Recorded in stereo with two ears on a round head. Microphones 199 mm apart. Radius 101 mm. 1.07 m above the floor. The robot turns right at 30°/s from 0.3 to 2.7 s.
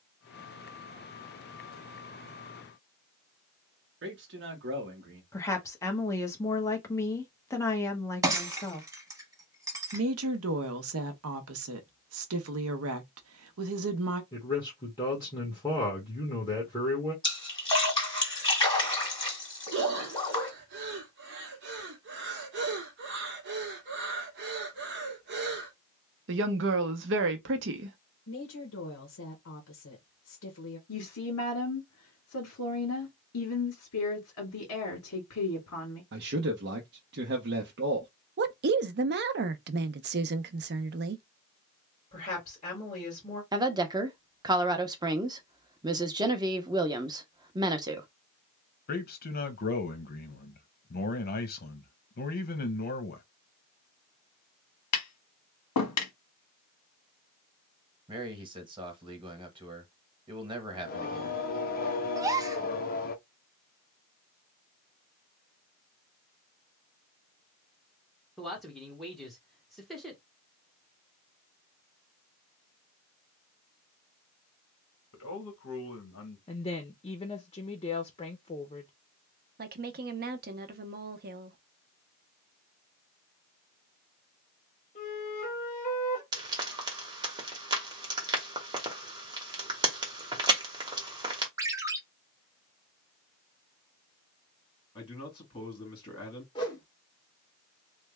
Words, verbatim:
Grapes do not grow in greenhouses. Perhaps Emily is more like me than I am like myself. Major Doyle sat opposite, stiffly erect, with his admired... It rests with Dodson and Fogg. You know that very well. The young girl is very pretty. Major Doyle sat opposite, stiffly... You see, madam, said Florina, even the spirits of the air take pity upon me. I should have liked to have left off. What is the matter? Demanded Susan concernedly. Perhaps Emily is more... Eva Decker, Colorado Springs. Missus Genevieve Williams, Manitou. Grapes do not grow in Greenland, nor in Iceland, nor even in Norway. Mary, he said softly, going up to her, it will never happen again. Lots of getting wages sufficient. But all the cruel and un... And then, even as Jimmy Dale sprang forward, like making a mountain out of a molehill. I do not suppose that Mister Adam...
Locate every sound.
4.0 s a man speaking: 55° right (ahead or behind), 1.1 m
5.3 s a woman speaking: 15° left (ahead or behind), 0.8 m
8.2 s breaking glass: 15° right (ahead or behind), 0.9 m
9.9 s a woman speaking: 75° right (ahead or behind), 0.8 m
14.3 s a man speaking: 15° left (ahead or behind), 1.4 m
17.2 s a splash: 20° left (ahead or behind), 2.0 m
19.7 s breathing: 50° right (ahead or behind), 1.0 m
26.3 s a woman speaking: 60° right (ahead or behind), 0.8 m
28.3 s a woman speaking: 65° left (ahead or behind), 1.1 m
30.9 s a woman speaking: 75° left (ahead or behind), 1.7 m
36.1 s a man speaking: 50° right (ahead or behind), 0.8 m
38.4 s a woman speaking: 50° right (ahead or behind), 0.6 m
42.1 s a woman speaking: 25° left (ahead or behind), 1.8 m
43.5 s a woman speaking: 20° right (ahead or behind), 0.7 m
48.9 s a man speaking: 45° left (ahead or behind), 0.7 m
54.9 s tapping: 80° left, 1.3 m
58.1 s a man speaking: 25° right (ahead or behind), 1.2 m
60.7 s singing: 40° left (ahead or behind), 0.7 m
62.1 s a gasp: 15° right (ahead or behind), 0.5 m
68.4 s a man speaking: centre (ahead or behind), 1.0 m
75.1 s a man speaking: 65° left (ahead or behind), 1.6 m
76.5 s a woman speaking: 25° left (ahead or behind), 0.6 m
79.6 s a woman speaking: 45° right (ahead or behind), 0.7 m
85.0 s a flute: 35° left (ahead or behind), 1.7 m
86.3 s frying: 20° right (ahead or behind), 1.0 m
91.6 s a ringtone: 15° right (ahead or behind), 0.6 m
95.0 s a man speaking: 25° left (ahead or behind), 2 m
96.5 s a whoosh: 20° left (ahead or behind), 1.3 m